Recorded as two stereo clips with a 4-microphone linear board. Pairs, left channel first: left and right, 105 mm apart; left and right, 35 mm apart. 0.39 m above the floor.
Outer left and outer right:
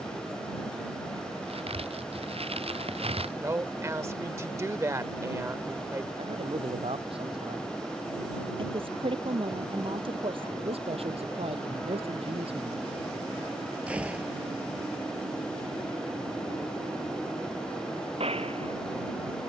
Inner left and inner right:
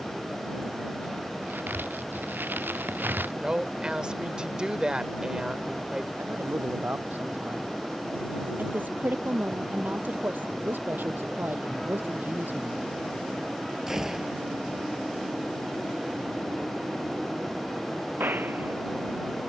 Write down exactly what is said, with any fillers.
Don't ask me to do that, Anne. Like, I'm moving about. At this critical moment, a non-support dispatch is required from working meeting.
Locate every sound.
1.4 s a crack: 65° right (ahead or behind)
3.4 s a woman speaking: 25° right (ahead or behind)
6.2 s a man speaking: 60° right (ahead or behind)
8.6 s a woman speaking: 55° right (ahead or behind)
10.6 s a man speaking: 65° right (ahead or behind)
13.9 s a gunshot: 10° right (ahead or behind)
18.2 s a gunshot: 70° right (ahead or behind)